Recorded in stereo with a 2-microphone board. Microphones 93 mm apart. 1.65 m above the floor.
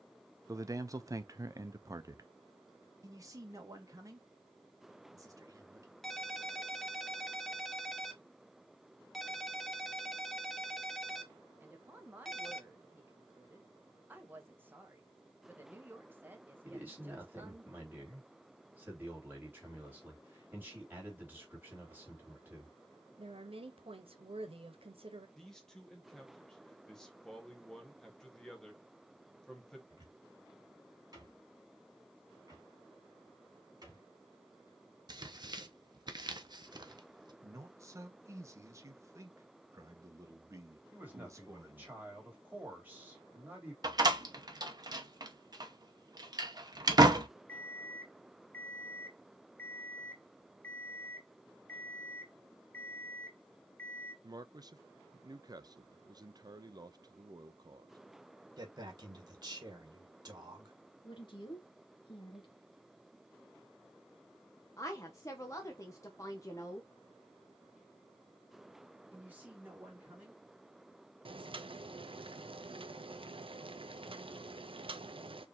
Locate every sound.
0.5 s a man speaking: 35° right (ahead or behind), 0.6 m
3.0 s a man speaking: 40° right (ahead or behind), 1.3 m
6.0 s a ringtone: centre (ahead or behind), 0.7 m
11.6 s a woman speaking: 20° right (ahead or behind), 1.2 m
16.6 s a man speaking: 20° right (ahead or behind), 2.5 m
23.2 s a woman speaking: 90° right, 1.1 m
25.4 s a man speaking: 5° left (ahead or behind), 1.5 m
29.9 s a cupboard door: 45° right (ahead or behind), 2.5 m
35.1 s tearing paper: 50° right (ahead or behind), 0.8 m
37.4 s a man speaking: 35° right (ahead or behind), 1.1 m
40.9 s a man speaking: 20° right (ahead or behind), 2.5 m
43.8 s a door slam: 45° right (ahead or behind), 0.8 m
47.5 s an alarm clock: 20° left (ahead or behind), 0.9 m
54.2 s a man speaking: 45° right (ahead or behind), 0.6 m
58.6 s a man speaking: 45° right (ahead or behind), 1.7 m
61.0 s a woman speaking: 60° left (ahead or behind), 1.2 m
64.8 s a woman speaking: 35° left (ahead or behind), 0.8 m
69.1 s a man speaking: 20° right (ahead or behind), 2.5 m
71.2 s boiling: 70° right (ahead or behind), 0.6 m